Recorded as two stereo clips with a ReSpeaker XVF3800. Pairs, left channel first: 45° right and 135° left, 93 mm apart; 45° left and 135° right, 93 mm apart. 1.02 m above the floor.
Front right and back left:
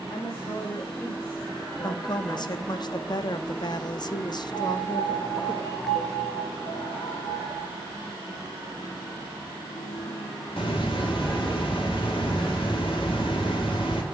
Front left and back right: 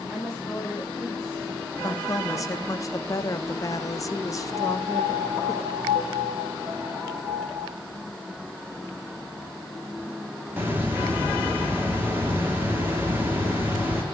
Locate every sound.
0.1 s a woman speaking: 50° right, 3 m
1.8 s a woman speaking: 10° right, 0.8 m
4.5 s a piano: 70° right, 1.5 m
10.6 s a hiss: 65° right, 2 m